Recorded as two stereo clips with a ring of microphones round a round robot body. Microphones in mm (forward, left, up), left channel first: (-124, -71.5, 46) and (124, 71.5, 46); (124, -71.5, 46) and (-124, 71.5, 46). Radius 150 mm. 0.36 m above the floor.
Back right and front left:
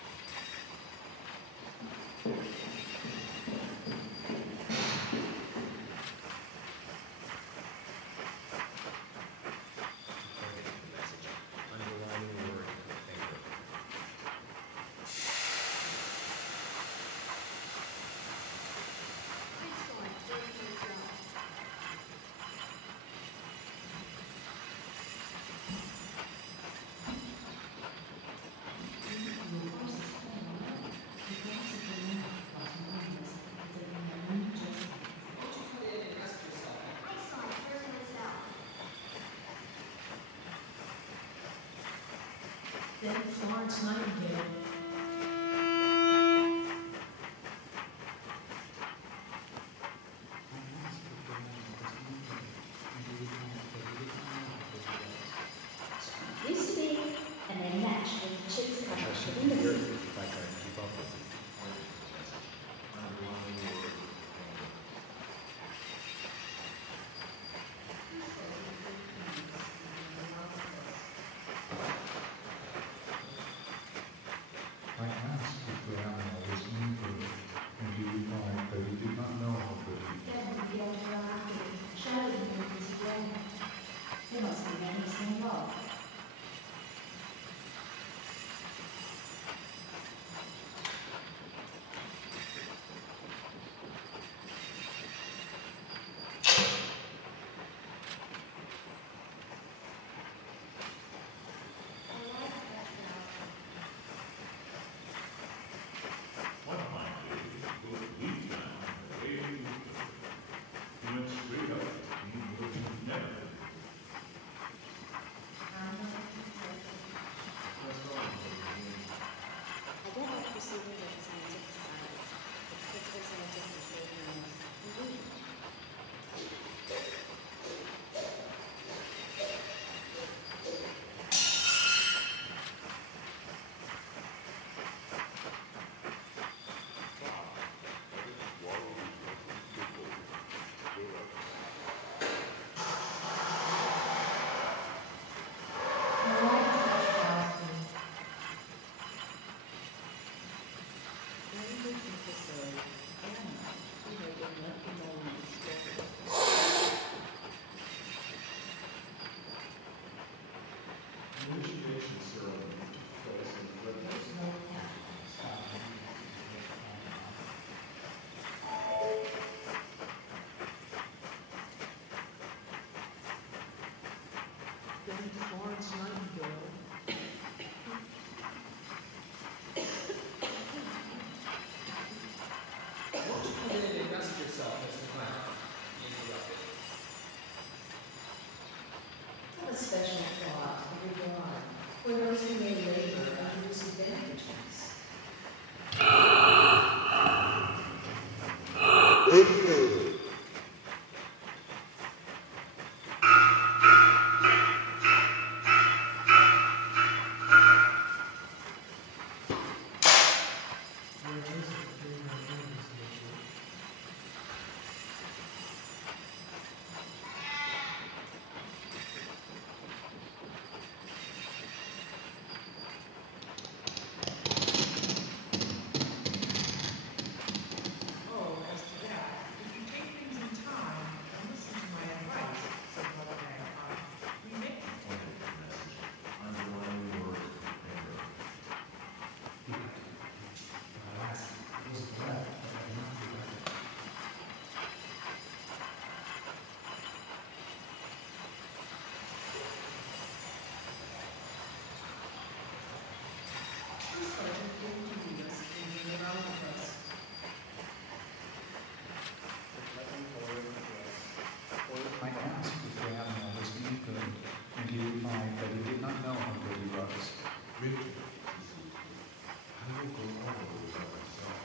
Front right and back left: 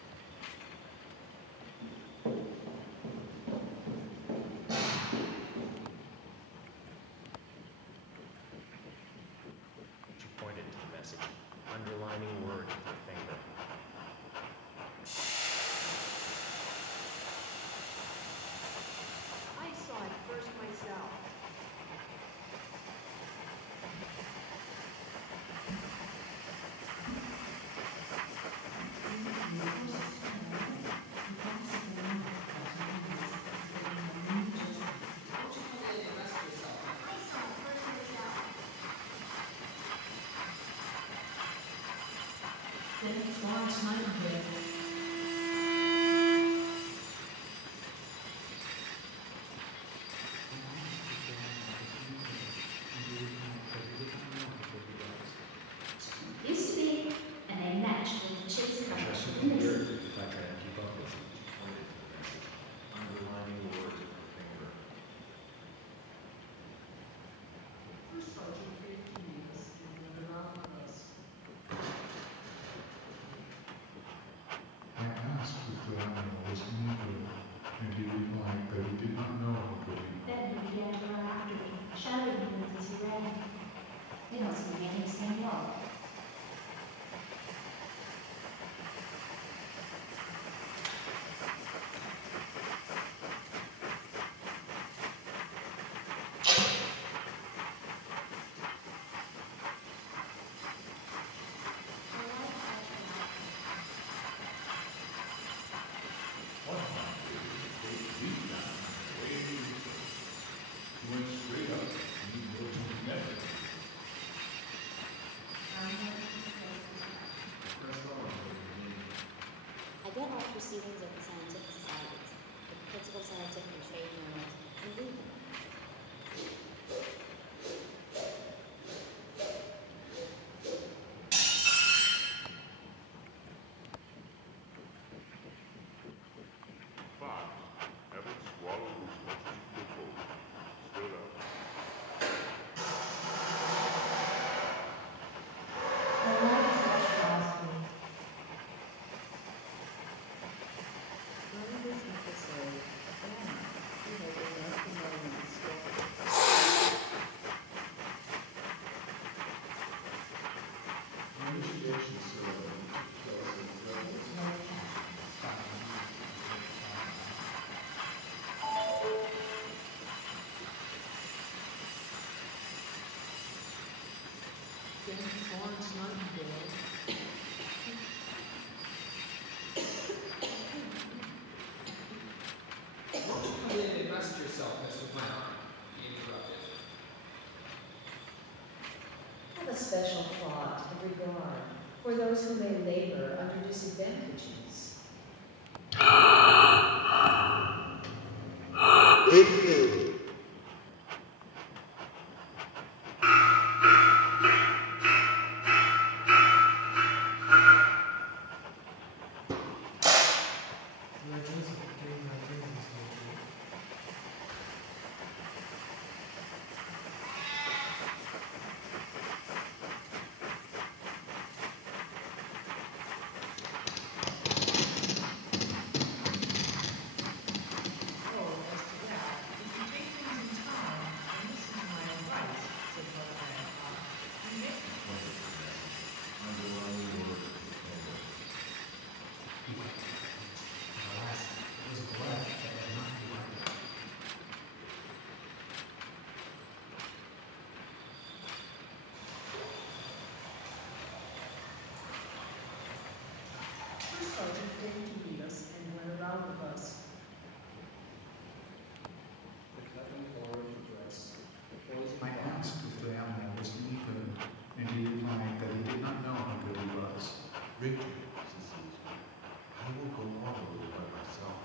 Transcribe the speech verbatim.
Underlining word. Thank you. Nice one. thirty points down. Le corso spagnolo, il corso italiano da portoghese determina ogni giorno. Don't you forget to rest yourself. Nice one. thirty points down. Then Florence Nightingale. Used to be an A match with the chips come out to the missing. If I try to keep up with you. twenty points. Underlining word, finger. Who started fake news in the Galapagos? I asked if the animal was eager, and he replied that he did not know what he... Then he began to run after me, shouting at me as he ran. He must be in the same log. A light touch mountain. One mountain goes deep down and way slow. He went straight up and he drove never before. Hamlet was his passion. I pressed on till the beginning. I get all proceedings of the scientific societies, the principal scientific and trade journals, and read them. Five. Having swallowed his unspeakable foe, he stood up. A light touch Glasgow. During this episode, Anna, who had been left alone, spoke. The initiation ceremony took place in Fred. There was no catching the spotted eagles of the great cat of Arthur. Then Florence Nightingale. Won't you come in and rest yourself, Mister Brown? He interrupted. Have a special thought of regard for those who may labor under disadvantages. You're Joseph, three hundred fingers, dear Jude. Oh, as to that, if you take things in time and listen to my advice, said Mother Magpie, we may... She pointed to the message. Underlining word, finger. You have been my mate, and alas, it was blood that had not you under. Who started fake Doritos in the Galapagos? The cut and color of the dress, the poise of... I asked if the animal was eager, and he replied that he did not know what he was. Richard, she soothed me, I will go all the way by myself.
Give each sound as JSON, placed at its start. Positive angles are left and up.
{"t": 1.8, "sound": "running footsteps", "azimuth_deg": 165, "distance_m": 2.5}
{"t": 4.7, "sound": "an explosion", "azimuth_deg": 75, "distance_m": 2.0}
{"t": 10.2, "sound": "a man speaking", "azimuth_deg": 60, "distance_m": 1.0}
{"t": 15.1, "sound": "frying", "azimuth_deg": -100, "distance_m": 1.6}
{"t": 19.6, "sound": "a woman speaking", "azimuth_deg": -120, "distance_m": 1.1}
{"t": 23.9, "sound": "a whoosh", "azimuth_deg": 5, "distance_m": 1.2}
{"t": 29.0, "sound": "a woman speaking", "azimuth_deg": 0, "distance_m": 2.0}
{"t": 35.3, "sound": "a man speaking", "azimuth_deg": -20, "distance_m": 3.5}
{"t": 37.0, "sound": "a woman speaking", "azimuth_deg": -170, "distance_m": 2.5}
{"t": 43.0, "sound": "a woman speaking", "azimuth_deg": 180, "distance_m": 2.5}
{"t": 44.5, "sound": "a violin", "azimuth_deg": -155, "distance_m": 1.1}
{"t": 50.5, "sound": "a man speaking", "azimuth_deg": -175, "distance_m": 1.1}
{"t": 56.0, "sound": "a woman speaking", "azimuth_deg": 140, "distance_m": 1.6}
{"t": 58.9, "sound": "a man speaking", "azimuth_deg": 125, "distance_m": 1.3}
{"t": 61.3, "sound": "a man speaking", "azimuth_deg": -160, "distance_m": 2.5}
{"t": 68.0, "sound": "a woman speaking", "azimuth_deg": -30, "distance_m": 2.5}
{"t": 71.7, "sound": "crushing", "azimuth_deg": 115, "distance_m": 0.9}
{"t": 75.0, "sound": "a man speaking", "azimuth_deg": -45, "distance_m": 2.0}
{"t": 80.3, "sound": "a woman speaking", "azimuth_deg": -15, "distance_m": 3.0}
{"t": 84.3, "sound": "a woman speaking", "azimuth_deg": 180, "distance_m": 3.5}
{"t": 90.8, "sound": "crushing", "azimuth_deg": -170, "distance_m": 1.1}
{"t": 96.4, "sound": "tape being pulled", "azimuth_deg": -135, "distance_m": 0.9}
{"t": 102.1, "sound": "a woman speaking", "azimuth_deg": 165, "distance_m": 1.5}
{"t": 106.7, "sound": "a man speaking", "azimuth_deg": 45, "distance_m": 2.5}
{"t": 112.7, "sound": "an explosion", "azimuth_deg": 150, "distance_m": 1.1}
{"t": 115.7, "sound": "a woman speaking", "azimuth_deg": 150, "distance_m": 2.5}
{"t": 117.6, "sound": "a man speaking", "azimuth_deg": -165, "distance_m": 3.5}
{"t": 120.0, "sound": "a woman speaking", "azimuth_deg": -155, "distance_m": 0.9}
{"t": 126.3, "sound": "a whoosh", "azimuth_deg": 180, "distance_m": 4.0}
{"t": 131.3, "sound": "dishes clattering", "azimuth_deg": 180, "distance_m": 4.0}
{"t": 137.2, "sound": "a man speaking", "azimuth_deg": -125, "distance_m": 0.9}
{"t": 141.4, "sound": "a sliding door", "azimuth_deg": 150, "distance_m": 1.9}
{"t": 142.8, "sound": "sawing", "azimuth_deg": -160, "distance_m": 4.0}
{"t": 146.2, "sound": "a woman speaking", "azimuth_deg": -160, "distance_m": 4.0}
{"t": 151.5, "sound": "a woman speaking", "azimuth_deg": -100, "distance_m": 1.0}
{"t": 155.9, "sound": "a hiss", "azimuth_deg": -40, "distance_m": 0.5}
{"t": 161.3, "sound": "a man speaking", "azimuth_deg": 165, "distance_m": 2.5}
{"t": 164.0, "sound": "a man speaking", "azimuth_deg": -95, "distance_m": 1.7}
{"t": 168.6, "sound": "a ringtone", "azimuth_deg": -20, "distance_m": 3.0}
{"t": 175.1, "sound": "a woman speaking", "azimuth_deg": -90, "distance_m": 1.1}
{"t": 177.1, "sound": "a cough", "azimuth_deg": 105, "distance_m": 1.1}
{"t": 183.2, "sound": "a man speaking", "azimuth_deg": -20, "distance_m": 1.4}
{"t": 189.6, "sound": "a woman speaking", "azimuth_deg": -115, "distance_m": 1.8}
{"t": 195.9, "sound": "breathing", "azimuth_deg": -35, "distance_m": 0.7}
{"t": 199.3, "sound": "a blender", "azimuth_deg": -75, "distance_m": 0.5}
{"t": 203.2, "sound": "hammering", "azimuth_deg": 65, "distance_m": 1.5}
{"t": 209.5, "sound": "a crack", "azimuth_deg": -130, "distance_m": 0.5}
{"t": 211.2, "sound": "a man speaking", "azimuth_deg": 25, "distance_m": 4.0}
{"t": 214.5, "sound": "a squeak", "azimuth_deg": -5, "distance_m": 3.5}
{"t": 217.2, "sound": "a cat meowing", "azimuth_deg": 130, "distance_m": 1.6}
{"t": 223.4, "sound": "tape being pulled", "azimuth_deg": -5, "distance_m": 0.6}
{"t": 228.3, "sound": "a woman speaking", "azimuth_deg": 180, "distance_m": 1.3}
{"t": 234.8, "sound": "a man speaking", "azimuth_deg": 180, "distance_m": 3.5}
{"t": 239.7, "sound": "a man speaking", "azimuth_deg": -20, "distance_m": 3.5}
{"t": 243.7, "sound": "a pop", "azimuth_deg": -60, "distance_m": 0.7}
{"t": 249.1, "sound": "a bird", "azimuth_deg": 155, "distance_m": 3.5}
{"t": 254.0, "sound": "a woman speaking", "azimuth_deg": 70, "distance_m": 1.8}
{"t": 259.8, "sound": "a man speaking", "azimuth_deg": -70, "distance_m": 1.5}
{"t": 262.2, "sound": "a man speaking", "azimuth_deg": -60, "distance_m": 1.5}
{"t": 267.8, "sound": "a man speaking", "azimuth_deg": 180, "distance_m": 1.4}